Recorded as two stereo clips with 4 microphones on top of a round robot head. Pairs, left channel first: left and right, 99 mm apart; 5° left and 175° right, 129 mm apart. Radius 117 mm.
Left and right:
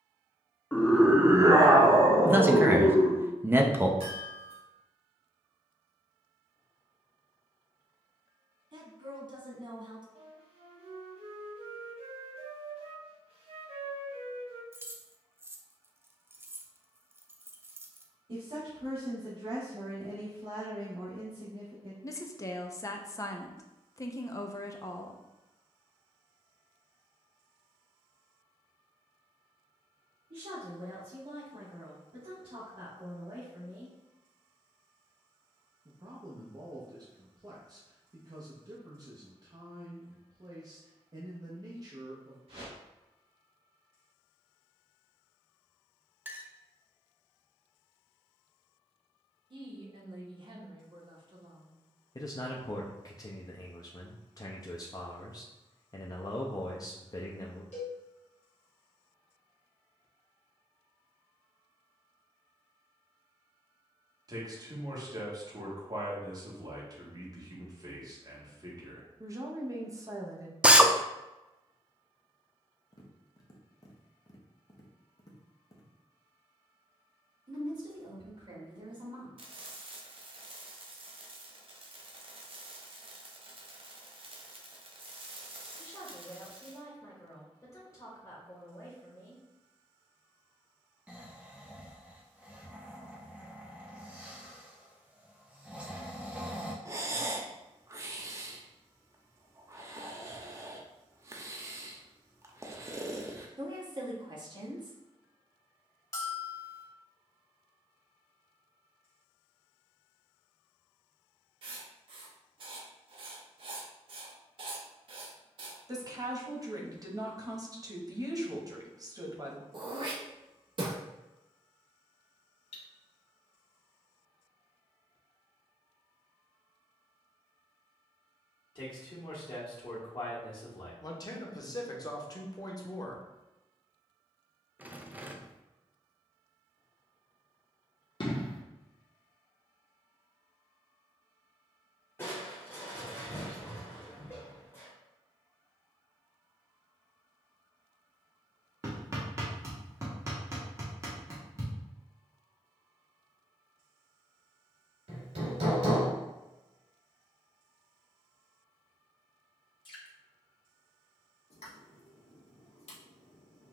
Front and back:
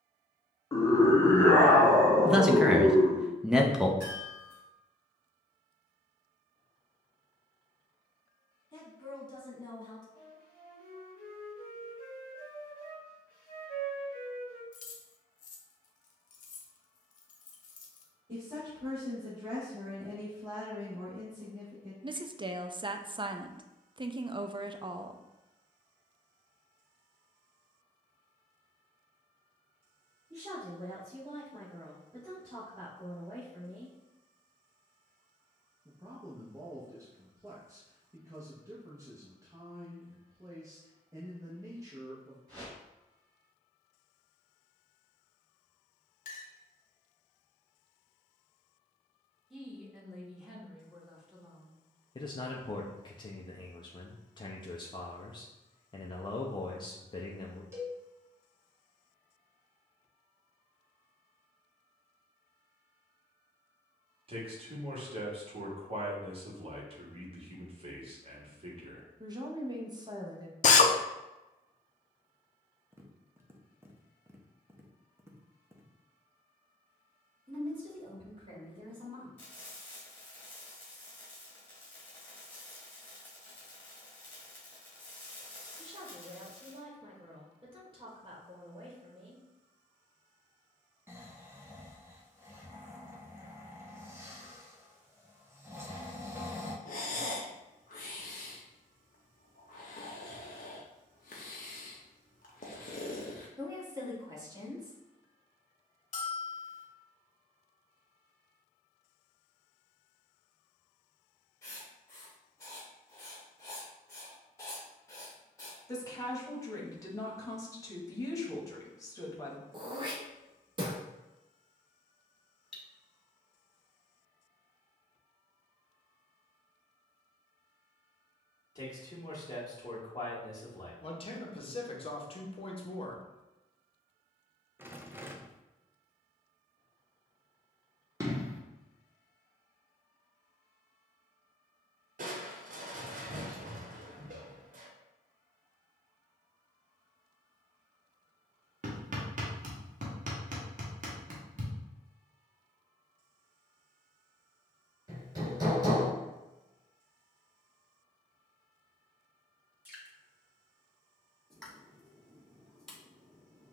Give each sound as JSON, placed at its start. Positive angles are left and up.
{"t": 0.7, "sound": "a scream", "azimuth_deg": 35, "distance_m": 0.9}
{"t": 2.2, "sound": "a man speaking", "azimuth_deg": -100, "distance_m": 0.7}
{"t": 4.0, "sound": "a chime", "azimuth_deg": -105, "distance_m": 2.0}
{"t": 8.7, "sound": "a woman speaking", "azimuth_deg": -65, "distance_m": 1.5}
{"t": 10.2, "sound": "a flute", "azimuth_deg": -80, "distance_m": 1.5}
{"t": 14.7, "sound": "keys jangling", "azimuth_deg": -25, "distance_m": 0.6}
{"t": 18.3, "sound": "a woman speaking", "azimuth_deg": -120, "distance_m": 2.0}
{"t": 22.0, "sound": "a woman speaking", "azimuth_deg": 135, "distance_m": 0.5}
{"t": 30.3, "sound": "a woman speaking", "azimuth_deg": -110, "distance_m": 2.0}
{"t": 35.9, "sound": "a man speaking", "azimuth_deg": -120, "distance_m": 0.9}
{"t": 42.5, "sound": "a whoosh", "azimuth_deg": -115, "distance_m": 2.0}
{"t": 46.2, "sound": "a clink", "azimuth_deg": -20, "distance_m": 0.7}
{"t": 49.5, "sound": "a woman speaking", "azimuth_deg": -90, "distance_m": 1.4}
{"t": 52.1, "sound": "a man speaking", "azimuth_deg": 50, "distance_m": 0.7}
{"t": 57.7, "sound": "a cowbell", "azimuth_deg": 115, "distance_m": 1.1}
{"t": 64.3, "sound": "a man speaking", "azimuth_deg": -140, "distance_m": 1.3}
{"t": 69.2, "sound": "a woman speaking", "azimuth_deg": -135, "distance_m": 0.9}
{"t": 70.6, "sound": "a drill", "azimuth_deg": -10, "distance_m": 0.6}
{"t": 72.9, "sound": "tapping", "azimuth_deg": 115, "distance_m": 1.0}
{"t": 77.5, "sound": "a woman speaking", "azimuth_deg": -130, "distance_m": 2.0}
{"t": 79.4, "sound": "frying", "azimuth_deg": -75, "distance_m": 1.3}
{"t": 85.8, "sound": "a woman speaking", "azimuth_deg": 135, "distance_m": 1.3}
{"t": 91.1, "sound": "snoring", "azimuth_deg": -150, "distance_m": 1.1}
{"t": 96.8, "sound": "breathing", "azimuth_deg": -35, "distance_m": 0.5}
{"t": 103.6, "sound": "a woman speaking", "azimuth_deg": -120, "distance_m": 1.7}
{"t": 106.1, "sound": "a bell", "azimuth_deg": 30, "distance_m": 1.3}
{"t": 111.6, "sound": "writing", "azimuth_deg": -70, "distance_m": 0.6}
{"t": 115.9, "sound": "a woman speaking", "azimuth_deg": -55, "distance_m": 1.3}
{"t": 119.7, "sound": "throat clearing", "azimuth_deg": -125, "distance_m": 1.1}
{"t": 122.7, "sound": "cutlery clinking", "azimuth_deg": 90, "distance_m": 1.3}
{"t": 128.8, "sound": "a man speaking", "azimuth_deg": 55, "distance_m": 1.5}
{"t": 131.0, "sound": "a man speaking", "azimuth_deg": 45, "distance_m": 1.2}
{"t": 134.8, "sound": "a rattle", "azimuth_deg": -135, "distance_m": 0.6}
{"t": 138.2, "sound": "an explosion", "azimuth_deg": 120, "distance_m": 1.2}
{"t": 142.2, "sound": "crushing", "azimuth_deg": 165, "distance_m": 0.9}
{"t": 148.8, "sound": "hammering", "azimuth_deg": -155, "distance_m": 1.0}
{"t": 155.1, "sound": "hammering", "azimuth_deg": -110, "distance_m": 1.7}
{"t": 159.8, "sound": "dripping", "azimuth_deg": 105, "distance_m": 1.8}
{"t": 161.5, "sound": "a pop", "azimuth_deg": 90, "distance_m": 0.9}